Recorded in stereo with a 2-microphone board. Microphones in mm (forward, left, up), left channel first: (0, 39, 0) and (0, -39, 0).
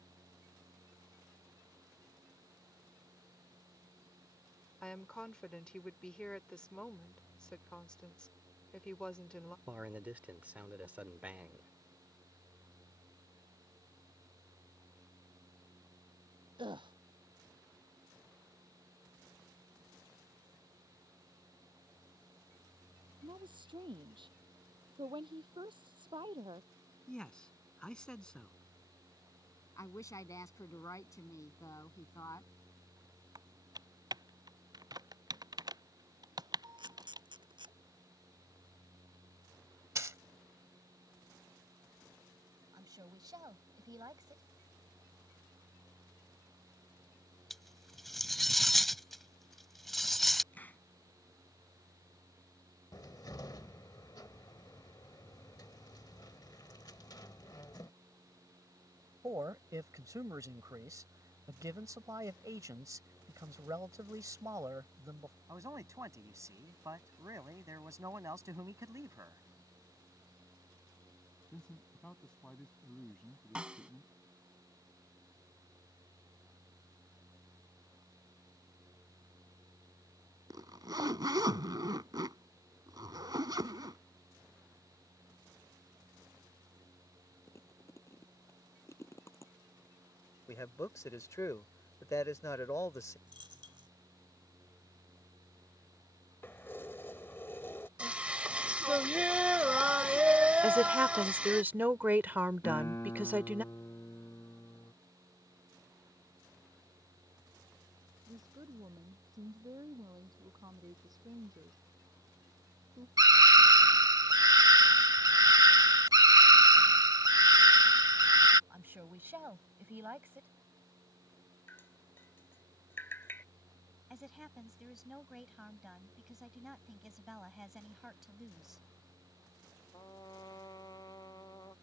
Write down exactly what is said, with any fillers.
"I am confident he would be here at this moment," said Constance, "if he wasn't in London." Far in the distance sounded a sudden bang. Ugh. That is strange, for when he first spied her... Yes, I said so. I wish I'd asked her to write to me, though, he thought. I'm sure we shall, if he likes it. Or, if consumers increase, a given supply of agents becomes relatively smaller than before. I was only twenty, you see, but really, there was no one else to whom he could leave her. Vincent, without the slightest allusion to this statement, we have books, it is true, but that is not at all the same. So here I am. As it happens, there is no great harm done, because I do not... This good woman seemed very willing to accommodate the strangers. Who... I'm sure we shall, if he likes it. As it happens, there is no great harm done, because I do not think Isabella has any heart to lose.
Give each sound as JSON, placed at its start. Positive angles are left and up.
{"t": 4.8, "sound": "a woman speaking", "side_deg": 10}
{"t": 9.7, "sound": "a man speaking", "side_deg": -20}
{"t": 16.6, "sound": "a gasp", "side_deg": -90}
{"t": 23.2, "sound": "a woman speaking", "side_deg": -85}
{"t": 27.1, "sound": "a man speaking", "side_deg": 10}
{"t": 29.8, "sound": "a woman speaking", "side_deg": 40}
{"t": 33.4, "sound": "typing on a keyboard", "side_deg": -55}
{"t": 36.8, "sound": "a camera shutter", "side_deg": -80}
{"t": 40.0, "sound": "a dropped coin", "side_deg": -40}
{"t": 42.7, "sound": "a woman speaking", "side_deg": -60}
{"t": 47.5, "sound": "cutlery clinking", "side_deg": 0}
{"t": 50.5, "sound": "a hiss", "side_deg": 20}
{"t": 52.9, "sound": "a cupboard door", "side_deg": 55}
{"t": 59.2, "sound": "a man speaking", "side_deg": -45}
{"t": 65.5, "sound": "a man speaking", "side_deg": -40}
{"t": 71.5, "sound": "a man speaking", "side_deg": 10}
{"t": 73.5, "sound": "a snare drum", "side_deg": -15}
{"t": 80.5, "sound": "a zipper", "side_deg": -55}
{"t": 87.5, "sound": "chewing", "side_deg": 35}
{"t": 90.5, "sound": "a man speaking", "side_deg": 40}
{"t": 93.3, "sound": "a dropped coin", "side_deg": -80}
{"t": 96.4, "sound": "keys jangling", "side_deg": 30}
{"t": 98.0, "sound": "singing", "side_deg": -15}
{"t": 100.6, "sound": "a woman speaking", "side_deg": -25}
{"t": 102.6, "sound": "a guitar", "side_deg": 40}
{"t": 108.3, "sound": "a woman speaking", "side_deg": -50}
{"t": 113.2, "sound": "a scream", "side_deg": -55}
{"t": 118.7, "sound": "a woman speaking", "side_deg": -25}
{"t": 121.7, "sound": "dripping", "side_deg": 25}
{"t": 124.1, "sound": "a woman speaking", "side_deg": -5}
{"t": 129.9, "sound": "a trumpet", "side_deg": 55}